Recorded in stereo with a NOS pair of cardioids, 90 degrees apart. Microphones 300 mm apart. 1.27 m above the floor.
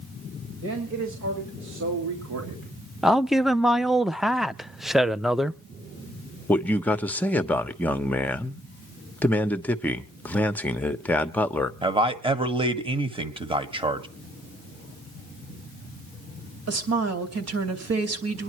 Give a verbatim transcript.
Then it is already so recorded. I'll give him my old hat, said another. What you got to say about it, young man? Demanded Dippy, glancing at Dad Butler. Have I ever laid anything to thy charge? A smile can turn a face we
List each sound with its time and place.
0.6 s a man speaking: 55° right, 3 m; by 2.7 s 75° right, 3.5 m
3.0 s a man speaking: straight ahead, 0.6 m
6.5 s a man speaking: 5° left, 1.1 m
11.8 s a man speaking: 15° right, 1.6 m
16.7 s a woman speaking: 55° right, 2.5 m